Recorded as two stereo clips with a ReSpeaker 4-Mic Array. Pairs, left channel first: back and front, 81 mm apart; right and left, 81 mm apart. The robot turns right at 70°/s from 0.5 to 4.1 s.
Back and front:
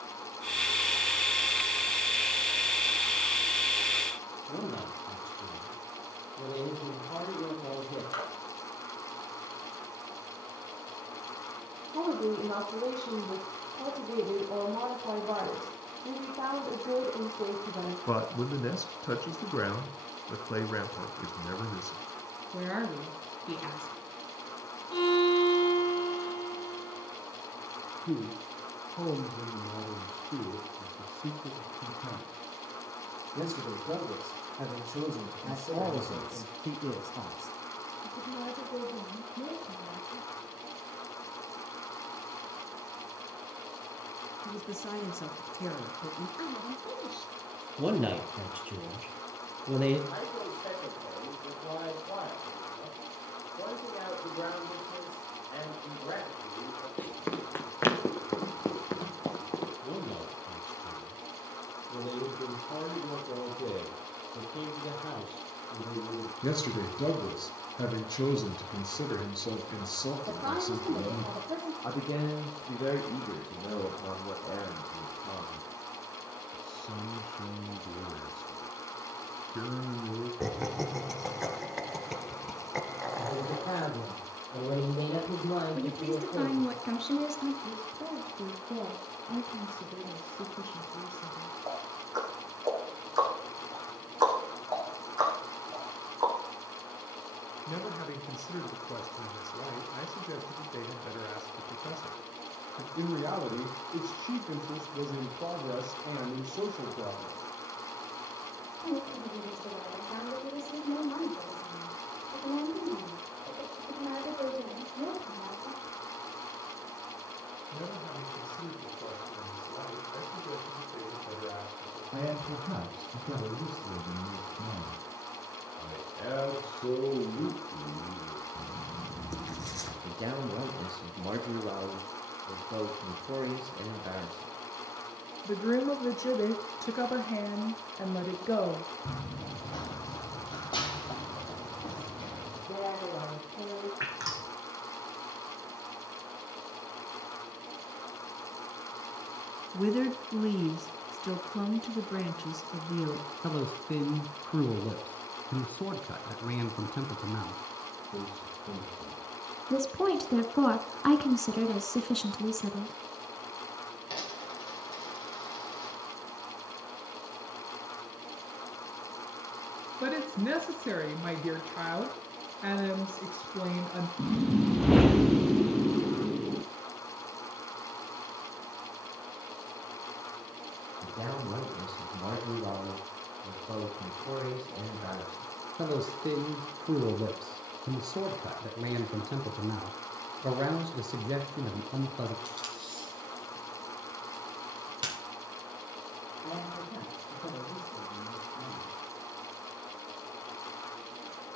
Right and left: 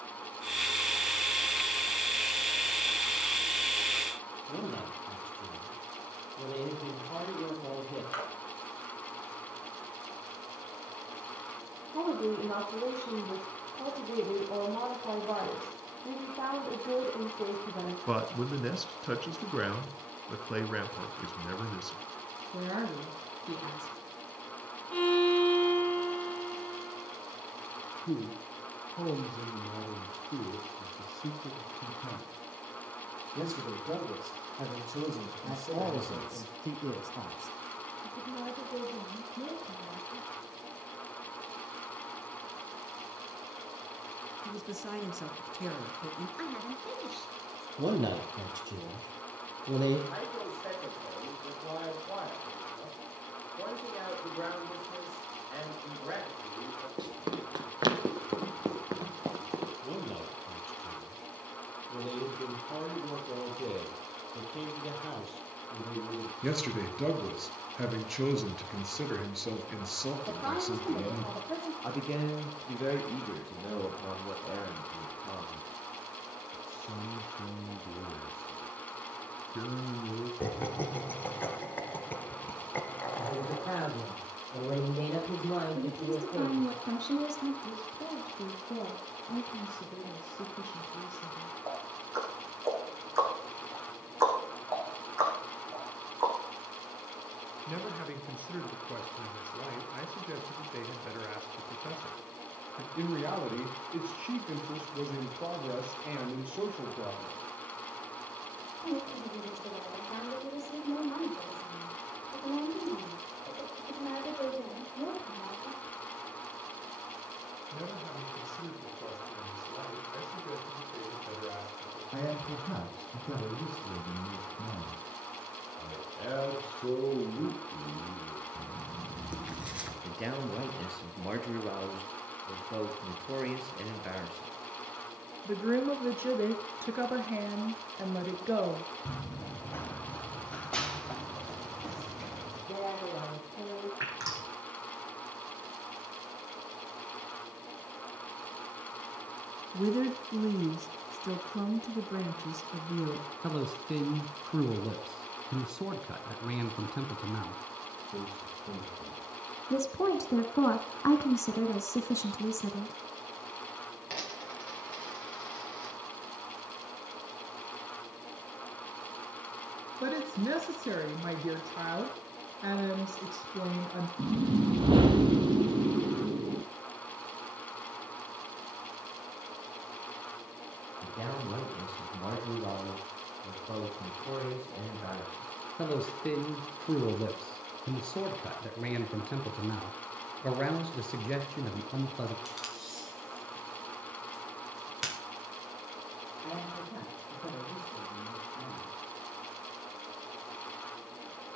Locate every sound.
4.5 s a man speaking: 160° right, 4.5 m
8.1 s a splash: 160° right, 9 m
11.9 s a woman speaking: 35° left, 6 m
18.1 s a man speaking: 170° left, 1.5 m
22.5 s a woman speaking: 80° left, 2.5 m
24.9 s a violin: 160° right, 2.5 m
28.1 s a man speaking: 125° right, 3.5 m
33.4 s a man speaking: 45° left, 5.5 m
35.5 s a man speaking: 45° left, 2.5 m
38.0 s a woman speaking: 170° left, 6 m
44.5 s a woman speaking: 170° left, 1.4 m
46.4 s a woman speaking: straight behind, 2 m
47.8 s a man speaking: 70° left, 3 m
50.1 s a man speaking: straight behind, 7.5 m
57.0 s running footsteps: 115° left, 3 m; by 59.7 s 150° left, 2 m
59.8 s a man speaking: 175° right, 4.5 m
66.4 s a man speaking: 175° left, 3 m
70.3 s a woman speaking: straight ahead, 5.5 m
71.8 s a man speaking: 165° right, 3 m
76.5 s a man speaking: 105° right, 1.3 m
80.4 s laughter: 80° right, 1.4 m
83.2 s a man speaking: 150° right, 9 m
85.8 s a woman speaking: 85° left, 3 m
87.6 s a woman speaking: 45° right, 2.5 m
91.7 s ticking: 35° left, 6 m
97.7 s a man speaking: 155° left, 2.5 m
102.9 s a man speaking: 20° left, 4 m
108.8 s a woman speaking: 140° right, 7 m
113.8 s a woman speaking: 10° right, 6 m
117.7 s a man speaking: straight behind, 7 m
122.1 s a man speaking: 15° right, 6 m
125.8 s a man speaking: 165° right, 4 m
128.6 s writing: 160° left, 2.5 m
130.0 s a man speaking: 10° left, 2.5 m
135.4 s a woman speaking: 145° left, 2 m
139.1 s running footsteps: 125° right, 1.2 m; by 142.6 s straight behind, 5.5 m
142.7 s a woman speaking: 150° right, 5 m
144.0 s dripping: 40° left, 5 m
149.7 s a woman speaking: 90° left, 1.3 m
153.4 s a man speaking: 155° left, 1.1 m
158.1 s a man speaking: 165° left, 5 m
159.7 s a woman speaking: 95° right, 1.4 m
164.1 s a dropped coin: 165° right, 9 m
170.0 s a woman speaking: 65° left, 1.7 m
174.2 s a whoosh: 85° left, 1.4 m
181.0 s a man speaking: 25° left, 6 m
185.8 s a man speaking: 15° right, 3 m
192.4 s tape being pulled: 5° left, 4 m
196.4 s a man speaking: 155° right, 9.5 m